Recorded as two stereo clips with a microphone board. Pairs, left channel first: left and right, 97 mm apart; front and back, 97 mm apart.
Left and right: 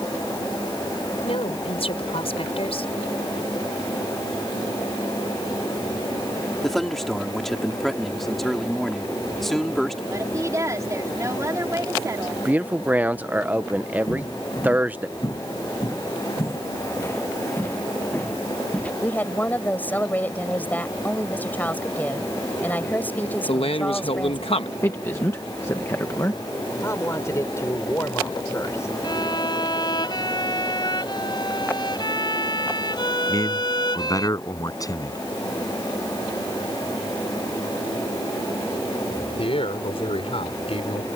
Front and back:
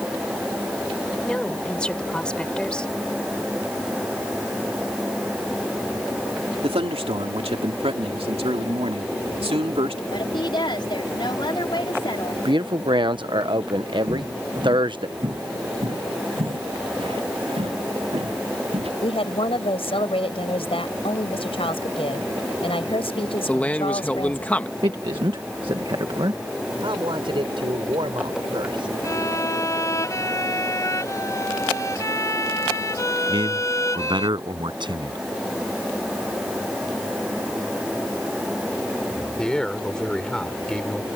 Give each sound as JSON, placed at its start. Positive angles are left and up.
{"t": 1.2, "sound": "a woman speaking", "azimuth_deg": 80}
{"t": 6.6, "sound": "a man speaking", "azimuth_deg": 175}
{"t": 10.1, "sound": "a woman speaking", "azimuth_deg": -35}
{"t": 12.4, "sound": "a man speaking", "azimuth_deg": -160}
{"t": 14.1, "sound": "footsteps", "azimuth_deg": 130}
{"t": 19.0, "sound": "a woman speaking", "azimuth_deg": 20}
{"t": 23.5, "sound": "a man speaking", "azimuth_deg": 75}
{"t": 24.8, "sound": "a man speaking", "azimuth_deg": 150}
{"t": 26.8, "sound": "a man speaking", "azimuth_deg": 150}
{"t": 29.0, "sound": "a violin", "azimuth_deg": 55}
{"t": 33.3, "sound": "a man speaking", "azimuth_deg": 140}
{"t": 39.4, "sound": "a man speaking", "azimuth_deg": 80}